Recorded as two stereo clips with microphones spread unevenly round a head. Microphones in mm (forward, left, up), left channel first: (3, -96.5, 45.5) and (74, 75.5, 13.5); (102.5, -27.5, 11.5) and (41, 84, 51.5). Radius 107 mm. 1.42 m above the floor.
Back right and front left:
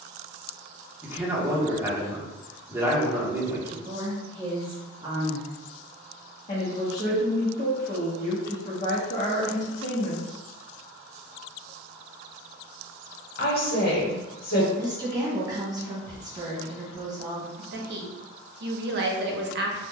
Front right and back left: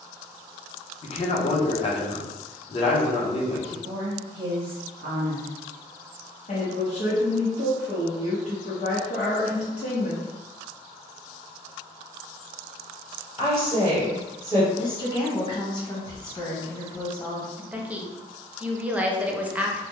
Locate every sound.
1.0 s a man speaking: 15° right, 0.9 m
3.9 s a woman speaking: 130° left, 0.5 m
6.5 s a woman speaking: 55° right, 0.8 m
13.4 s a woman speaking: 160° right, 0.9 m
14.8 s a woman speaking: 5° right, 1.3 m
17.6 s a woman speaking: 40° left, 0.7 m